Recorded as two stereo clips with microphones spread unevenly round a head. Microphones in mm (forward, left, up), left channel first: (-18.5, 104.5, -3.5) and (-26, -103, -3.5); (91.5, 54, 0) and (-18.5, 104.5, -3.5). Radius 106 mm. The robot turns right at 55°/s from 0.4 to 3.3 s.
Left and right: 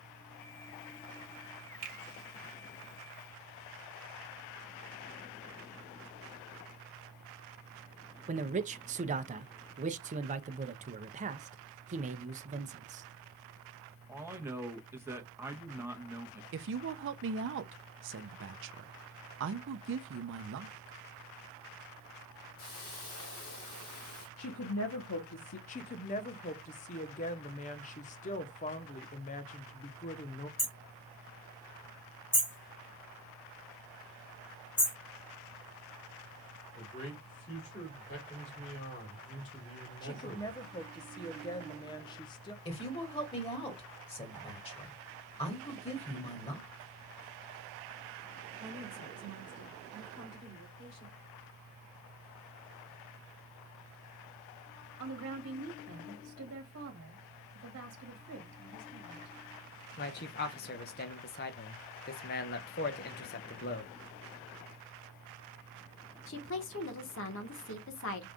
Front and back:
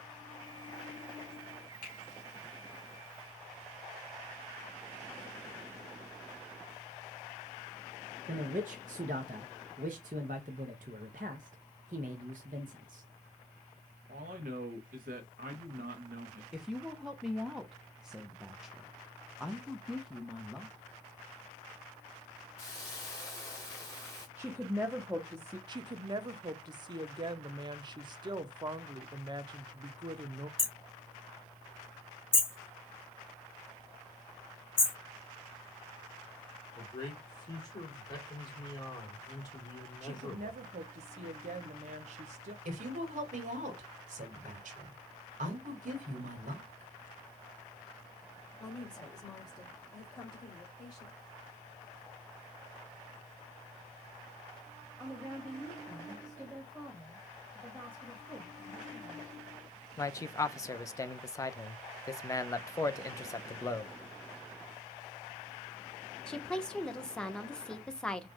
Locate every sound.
1.8 s a finger snap: 70° right, 3 m; by 2.0 s 60° right, 3 m
8.3 s a man speaking: 150° right, 0.7 m
14.1 s a man speaking: 170° right, 1.0 m
16.5 s a woman speaking: 120° right, 0.6 m
22.6 s a hiss: 40° left, 2.5 m
24.4 s a woman speaking: 85° left, 1.0 m
25.7 s a woman speaking: 125° left, 0.8 m
30.6 s hammering: 20° left, 2.5 m
36.7 s a man speaking: 30° left, 3 m
40.0 s a woman speaking: 155° left, 0.9 m
42.6 s a woman speaking: 150° left, 1.9 m
48.6 s a woman speaking: 35° left, 3.5 m
55.0 s a woman speaking: 120° right, 1.3 m
60.0 s a man speaking: 40° left, 0.8 m
66.3 s a woman speaking: 60° left, 1.2 m